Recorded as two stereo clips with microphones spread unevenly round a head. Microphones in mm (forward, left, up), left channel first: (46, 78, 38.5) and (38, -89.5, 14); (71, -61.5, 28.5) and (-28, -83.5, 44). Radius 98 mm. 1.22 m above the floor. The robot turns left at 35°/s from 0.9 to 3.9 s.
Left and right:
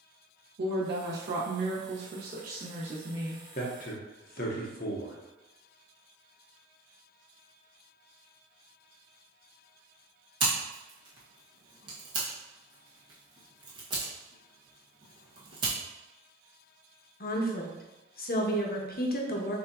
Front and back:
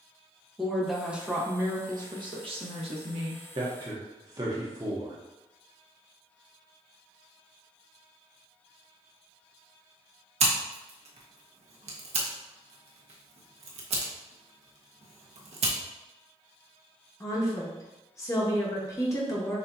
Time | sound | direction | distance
0.6 | a woman speaking | 80° right | 1.4 m
3.5 | a man speaking | 140° left | 0.9 m
10.4 | scissors | 155° right | 1.1 m
17.2 | a woman speaking | 65° left | 0.9 m